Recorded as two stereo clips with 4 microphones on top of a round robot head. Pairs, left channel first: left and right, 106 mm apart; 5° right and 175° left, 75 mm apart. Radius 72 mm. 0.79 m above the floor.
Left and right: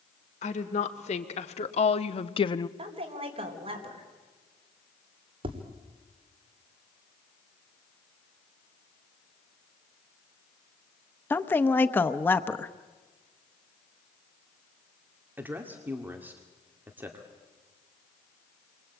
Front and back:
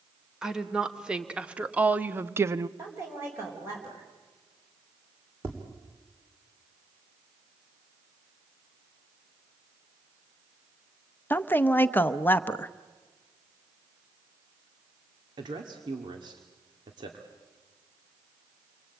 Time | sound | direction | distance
0.4 | a woman speaking | 90° left | 2.5 m
2.8 | a woman speaking | 120° right | 4 m
5.4 | tapping | 125° right | 2.5 m
11.3 | a woman speaking | 35° left | 1.0 m
15.4 | a woman speaking | 160° right | 2 m